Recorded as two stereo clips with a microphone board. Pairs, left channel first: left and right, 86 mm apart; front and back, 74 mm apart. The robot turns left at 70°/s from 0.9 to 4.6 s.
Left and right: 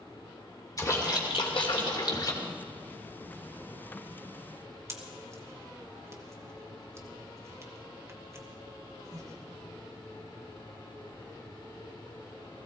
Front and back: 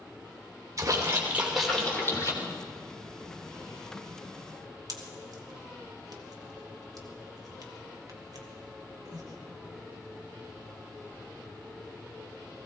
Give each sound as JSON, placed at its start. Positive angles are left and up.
{"t": 0.8, "sound": "a splash", "azimuth_deg": 140, "distance_m": 2.5}
{"t": 4.9, "sound": "a pop", "azimuth_deg": -145, "distance_m": 1.8}
{"t": 9.1, "sound": "breathing", "azimuth_deg": -140, "distance_m": 1.7}